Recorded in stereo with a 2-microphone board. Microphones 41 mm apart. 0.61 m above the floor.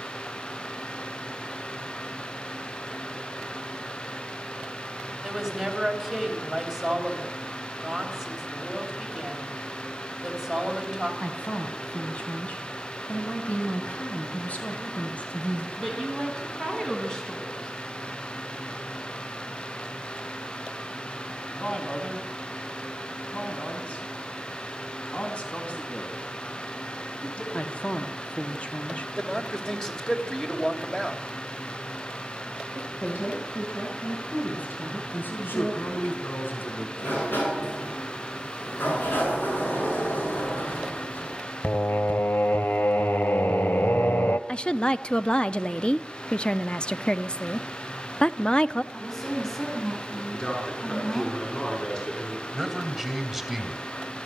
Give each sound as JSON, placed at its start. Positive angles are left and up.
{"t": 5.2, "sound": "a woman speaking", "side_deg": -5, "distance_m": 3.5}
{"t": 11.2, "sound": "a woman speaking", "side_deg": 40, "distance_m": 4.0}
{"t": 15.8, "sound": "a woman speaking", "side_deg": 15, "distance_m": 5.0}
{"t": 21.5, "sound": "a man speaking", "side_deg": 30, "distance_m": 4.5}
{"t": 27.5, "sound": "a woman speaking", "side_deg": 40, "distance_m": 1.4}
{"t": 29.2, "sound": "a man speaking", "side_deg": 15, "distance_m": 3.0}
{"t": 32.8, "sound": "a woman speaking", "side_deg": 55, "distance_m": 9.0}
{"t": 35.1, "sound": "a man speaking", "side_deg": 65, "distance_m": 5.5}
{"t": 37.0, "sound": "a sliding door", "side_deg": 70, "distance_m": 8.0}
{"t": 41.6, "sound": "singing", "side_deg": 60, "distance_m": 0.8}
{"t": 44.5, "sound": "a woman speaking", "side_deg": 30, "distance_m": 0.6}
{"t": 48.9, "sound": "a woman speaking", "side_deg": 15, "distance_m": 7.0}
{"t": 50.3, "sound": "a man speaking", "side_deg": 25, "distance_m": 6.0}
{"t": 52.5, "sound": "a man speaking", "side_deg": 0, "distance_m": 3.0}